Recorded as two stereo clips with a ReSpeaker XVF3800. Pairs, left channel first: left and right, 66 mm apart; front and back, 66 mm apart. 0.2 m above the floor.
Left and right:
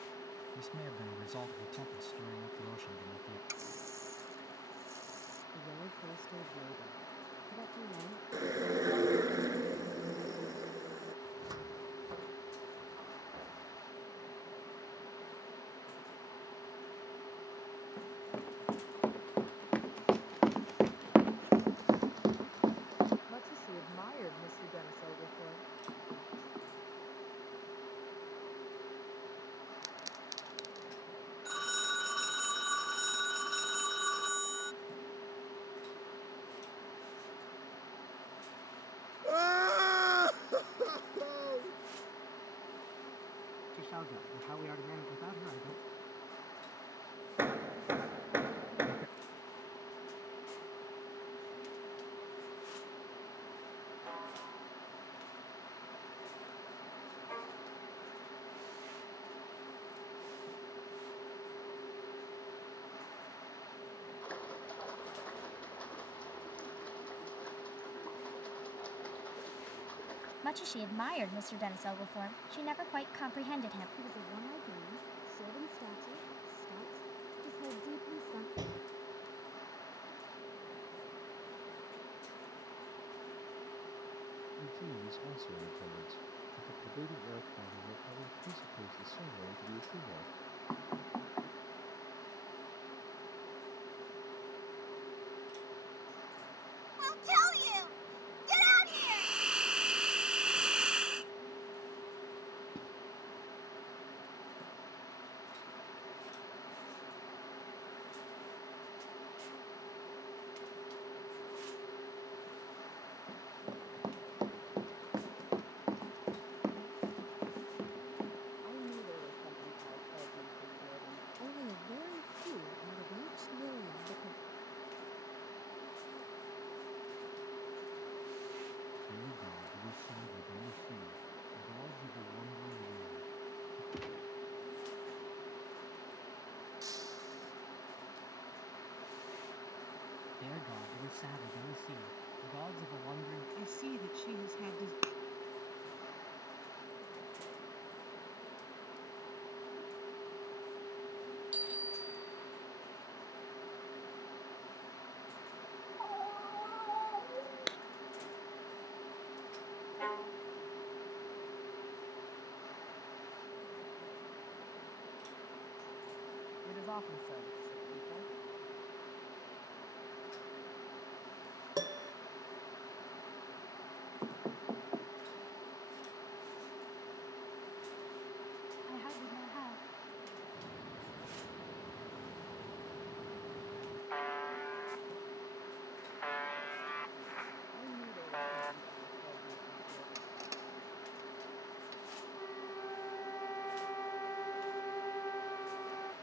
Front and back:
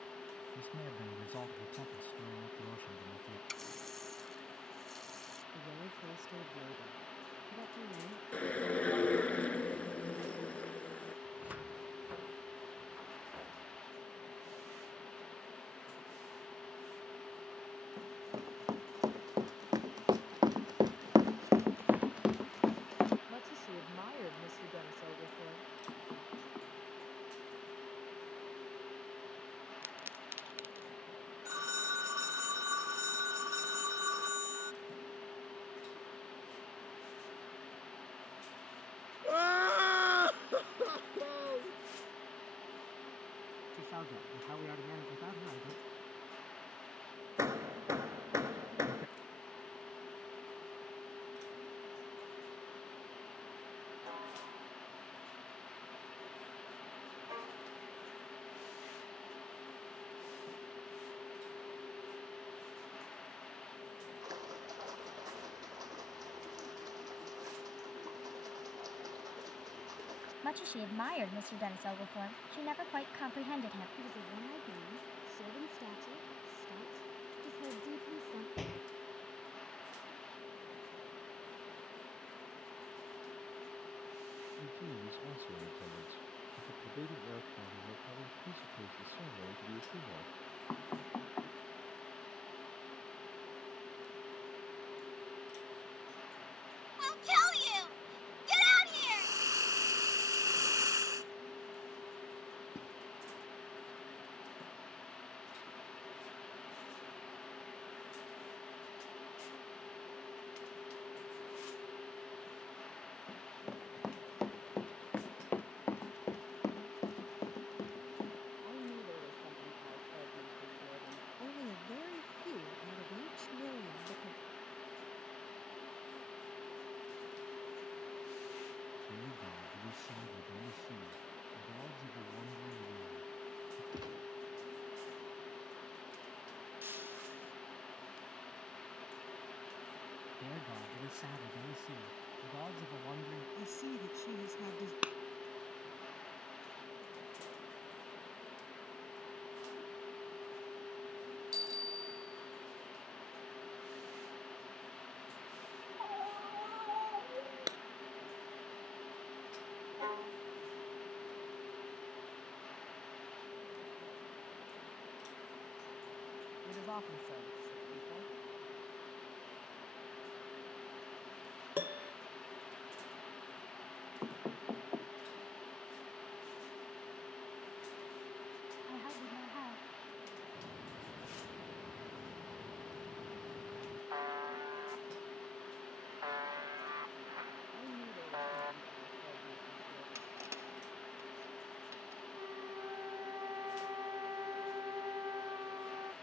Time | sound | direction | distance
0.6 | a man speaking | 10° left | ?
3.5 | a running tap | 80° right | ?
5.5 | a woman speaking | 165° left | ?
8.3 | a whoosh | 65° right | ?
11.2 | a cupboard door | 115° right | ?
18.0 | running footsteps | 150° left | ?
23.3 | a woman speaking | 145° left | ?
25.9 | knocking | 75° right | ?
29.8 | a pop | 125° right | ?
31.4 | a phone ringing | straight behind | ?
39.2 | crying | 120° right | ?
43.7 | a man speaking | 150° right | ?
47.4 | hammering | 140° right | ?
54.1 | a snare drum | 160° right | ?
57.3 | a violin | 145° left | ?
64.2 | a splash | 160° left | ?
70.4 | a woman speaking | 175° left | ?
74.0 | a woman speaking | 140° right | ?
78.6 | a door slam | 90° right | ?
84.6 | a man speaking | 120° right | ?
90.7 | knocking | 40° left | ?
97.0 | a shout | 95° right | ?
98.9 | a hiss | 165° right | ?
102.8 | writing | 15° left | ?
113.3 | running footsteps | 105° right | ?
118.6 | a woman speaking | 150° right | ?
121.4 | a woman speaking | 80° right | ?
129.1 | a man speaking | 90° right | ?
133.9 | a gunshot | straight behind | ?
136.8 | breaking glass | 120° right | ?
140.4 | a man speaking | 125° right | ?
143.6 | a woman speaking | 20° right | ?
145.0 | a clap | 115° right | ?
151.5 | a bicycle bell | 155° right | ?
156.0 | a scream | 155° left | ?
157.7 | a clap | 170° left | ?
160.0 | a violin | 155° left | ?
166.6 | a woman speaking | 55° left | ?
171.8 | a piano | 120° right | ?
174.2 | knocking | 135° right | ?
178.9 | a woman speaking | 145° left | ?
180.6 | a hiss | 165° left | ?
184.1 | a buzzer | 155° left | ?
187.7 | a woman speaking | 145° left | ?
190.2 | crushing | 130° right | ?
192.3 | a flute | 145° left | ?